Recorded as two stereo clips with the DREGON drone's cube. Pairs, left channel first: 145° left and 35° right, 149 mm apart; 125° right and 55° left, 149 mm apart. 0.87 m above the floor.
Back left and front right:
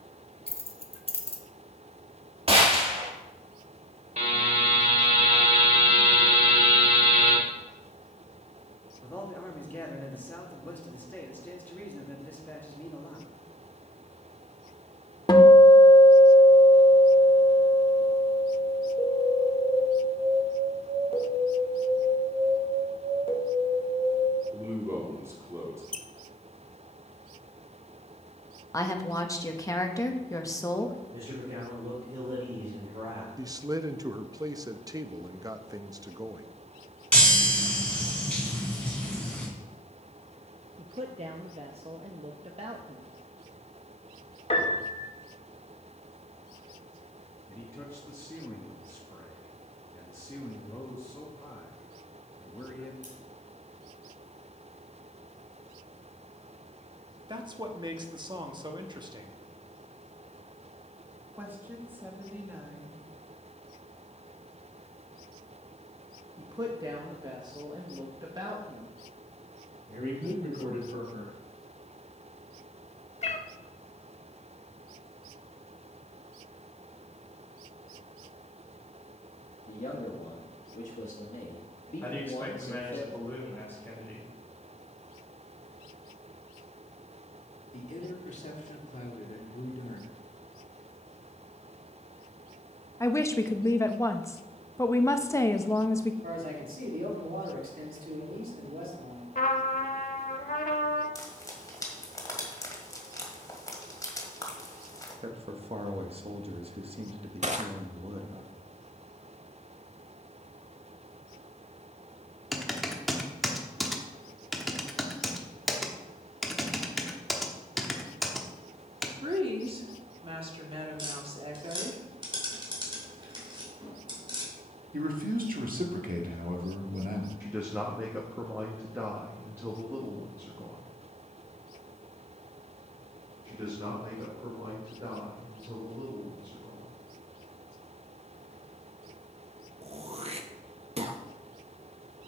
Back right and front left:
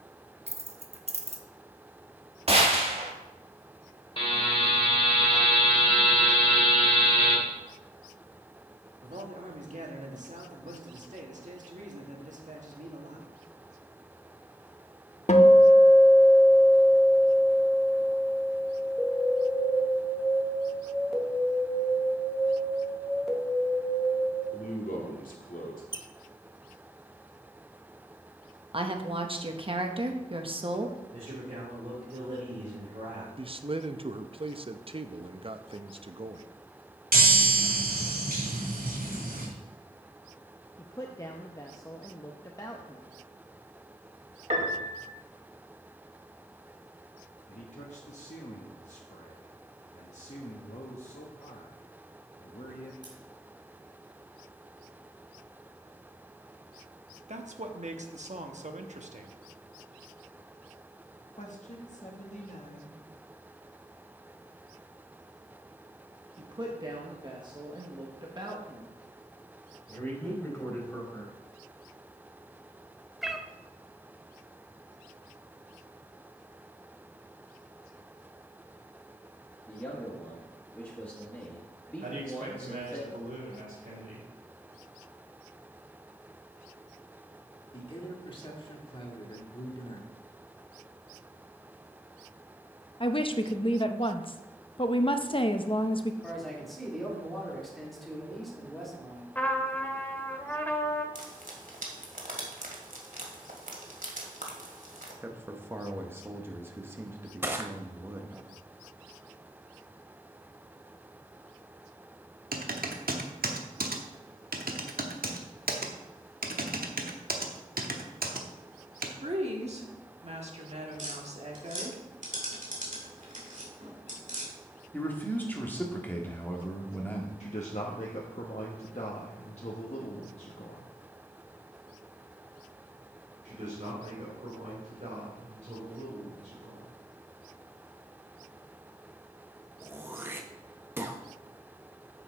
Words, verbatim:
With all the armies gathered in the south and western states, it stands to reason that dispatches mean a lot. I have watched your character, your soul. Mister McGowan looked ill at ease and dry. He slid into her place at table and got things to going. He put down the vessel and looked about him. And he touched the ceiling with the spray, and the ceiling rose so high that where he had That's what makes the song so interesting. Question seventy-nine. He put down the vessel and looked about him. Mary Dean recorded for her. The younger one, which was the maid. How do you explain Samantha's balloon? Asked Kennedy. The inner perception clouded and grew dark. I wish we could leave at once, but we must stay as long as we... As far as I can see, the open water extends to at least the west line. Except for faraway soldiers who seemed to be clearing wood. Master Meadowmouse echoed. He refused to reciprocate, however, when asked. She does not make up her mind to die until the little ones are gone. She does not make up her mind to die until the little ones are gone.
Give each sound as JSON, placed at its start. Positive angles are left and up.
{"t": 0.5, "sound": "keys jangling", "azimuth_deg": 100, "distance_m": 0.8}
{"t": 2.5, "sound": "a gunshot", "azimuth_deg": 10, "distance_m": 1.6}
{"t": 4.2, "sound": "a buzzer", "azimuth_deg": -70, "distance_m": 2.5}
{"t": 9.0, "sound": "a man speaking", "azimuth_deg": 70, "distance_m": 1.8}
{"t": 15.3, "sound": "a guitar", "azimuth_deg": -155, "distance_m": 0.7}
{"t": 19.0, "sound": "an alarm", "azimuth_deg": -35, "distance_m": 1.6}
{"t": 24.5, "sound": "a man speaking", "azimuth_deg": -105, "distance_m": 2.0}
{"t": 25.9, "sound": "a squeak", "azimuth_deg": 175, "distance_m": 0.6}
{"t": 28.7, "sound": "a woman speaking", "azimuth_deg": 85, "distance_m": 0.9}
{"t": 31.1, "sound": "a man speaking", "azimuth_deg": 10, "distance_m": 3.5}
{"t": 33.4, "sound": "a man speaking", "azimuth_deg": 20, "distance_m": 0.5}
{"t": 37.1, "sound": "a chime", "azimuth_deg": 65, "distance_m": 3.5}
{"t": 40.8, "sound": "a woman speaking", "azimuth_deg": -65, "distance_m": 0.7}
{"t": 44.5, "sound": "a piano", "azimuth_deg": 95, "distance_m": 1.6}
{"t": 47.5, "sound": "a man speaking", "azimuth_deg": -145, "distance_m": 1.1}
{"t": 53.0, "sound": "scissors", "azimuth_deg": -5, "distance_m": 3.0}
{"t": 57.3, "sound": "a man speaking", "azimuth_deg": 25, "distance_m": 1.0}
{"t": 61.4, "sound": "a woman speaking", "azimuth_deg": -110, "distance_m": 1.5}
{"t": 66.4, "sound": "a woman speaking", "azimuth_deg": 15, "distance_m": 1.1}
{"t": 69.9, "sound": "a man speaking", "azimuth_deg": -50, "distance_m": 3.5}
{"t": 73.2, "sound": "a cat meowing", "azimuth_deg": 145, "distance_m": 0.7}
{"t": 79.7, "sound": "a man speaking", "azimuth_deg": 160, "distance_m": 1.4}
{"t": 82.0, "sound": "a man speaking", "azimuth_deg": 70, "distance_m": 3.0}
{"t": 87.7, "sound": "a man speaking", "azimuth_deg": 180, "distance_m": 1.7}
{"t": 93.0, "sound": "a woman speaking", "azimuth_deg": -155, "distance_m": 0.6}
{"t": 96.2, "sound": "a man speaking", "azimuth_deg": -35, "distance_m": 2.5}
{"t": 99.3, "sound": "a trumpet", "azimuth_deg": 160, "distance_m": 0.9}
{"t": 101.2, "sound": "frying", "azimuth_deg": 80, "distance_m": 1.7}
{"t": 105.2, "sound": "a man speaking", "azimuth_deg": -15, "distance_m": 1.0}
{"t": 107.4, "sound": "crushing", "azimuth_deg": -15, "distance_m": 0.9}
{"t": 112.5, "sound": "typing on a keyboard", "azimuth_deg": 55, "distance_m": 1.0}
{"t": 119.2, "sound": "a woman speaking", "azimuth_deg": 15, "distance_m": 1.6}
{"t": 121.0, "sound": "tapping", "azimuth_deg": 20, "distance_m": 2.5}
{"t": 124.9, "sound": "a man speaking", "azimuth_deg": -45, "distance_m": 1.6}
{"t": 127.4, "sound": "a man speaking", "azimuth_deg": -105, "distance_m": 1.1}
{"t": 133.4, "sound": "a man speaking", "azimuth_deg": 25, "distance_m": 3.0}
{"t": 139.8, "sound": "throat clearing", "azimuth_deg": -15, "distance_m": 0.8}